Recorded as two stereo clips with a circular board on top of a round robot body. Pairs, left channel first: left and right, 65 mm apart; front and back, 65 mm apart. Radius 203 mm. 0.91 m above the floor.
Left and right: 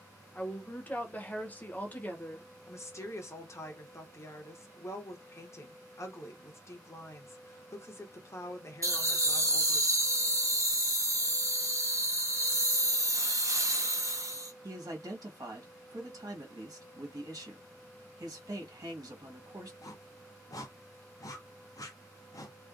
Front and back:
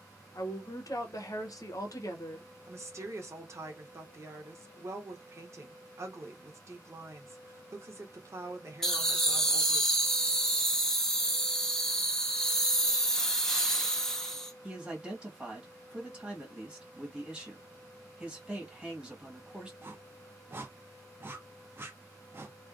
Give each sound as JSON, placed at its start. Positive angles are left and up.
{"t": 0.3, "sound": "a woman speaking", "azimuth_deg": 25, "distance_m": 0.8}
{"t": 2.7, "sound": "a woman speaking", "azimuth_deg": 135, "distance_m": 0.8}
{"t": 8.8, "sound": "laughter", "azimuth_deg": -80, "distance_m": 1.0}
{"t": 14.6, "sound": "a man speaking", "azimuth_deg": -105, "distance_m": 1.4}
{"t": 19.8, "sound": "a whoosh", "azimuth_deg": 125, "distance_m": 0.6}